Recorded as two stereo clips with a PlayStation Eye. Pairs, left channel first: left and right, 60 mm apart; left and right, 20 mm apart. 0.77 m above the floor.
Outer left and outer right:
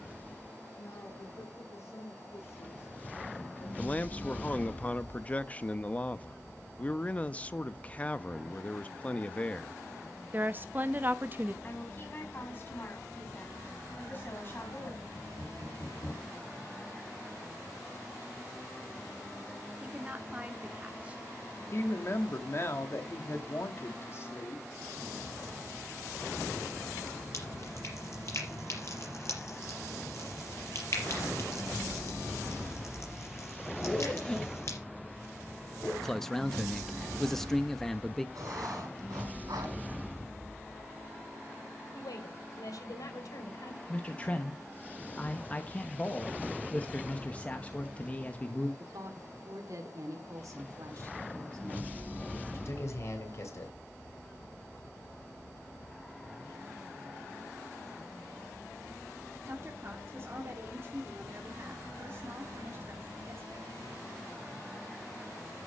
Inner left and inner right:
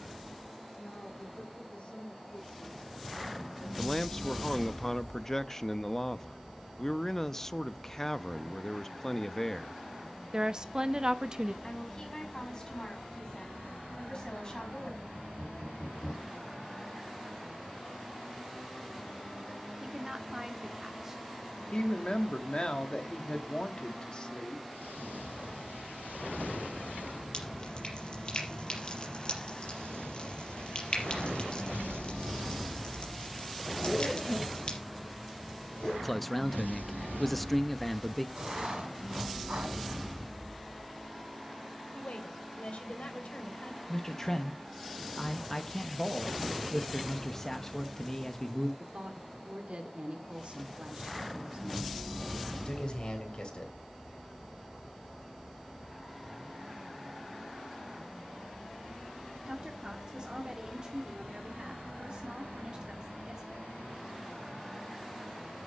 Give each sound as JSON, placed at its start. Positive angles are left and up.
{"t": 0.8, "sound": "a woman speaking", "side_deg": 45, "distance_m": 2.0}
{"t": 3.8, "sound": "a man speaking", "side_deg": 20, "distance_m": 0.6}
{"t": 10.3, "sound": "a woman speaking", "side_deg": -35, "distance_m": 0.8}
{"t": 11.6, "sound": "a woman speaking", "side_deg": 35, "distance_m": 5.5}
{"t": 15.1, "sound": "knocking", "side_deg": 65, "distance_m": 4.0}
{"t": 19.8, "sound": "a woman speaking", "side_deg": -20, "distance_m": 1.4}
{"t": 21.7, "sound": "a woman speaking", "side_deg": 45, "distance_m": 1.8}
{"t": 27.3, "sound": "dripping", "side_deg": 55, "distance_m": 5.0}
{"t": 33.8, "sound": "a zipper", "side_deg": 15, "distance_m": 2.5}
{"t": 36.0, "sound": "a man speaking", "side_deg": 5, "distance_m": 0.6}
{"t": 38.4, "sound": "writing", "side_deg": -85, "distance_m": 4.5}
{"t": 41.9, "sound": "a woman speaking", "side_deg": 80, "distance_m": 3.0}
{"t": 43.9, "sound": "a man speaking", "side_deg": 25, "distance_m": 1.0}
{"t": 48.8, "sound": "a woman speaking", "side_deg": -75, "distance_m": 1.7}
{"t": 52.5, "sound": "a man speaking", "side_deg": 55, "distance_m": 3.5}
{"t": 59.5, "sound": "a woman speaking", "side_deg": -45, "distance_m": 1.8}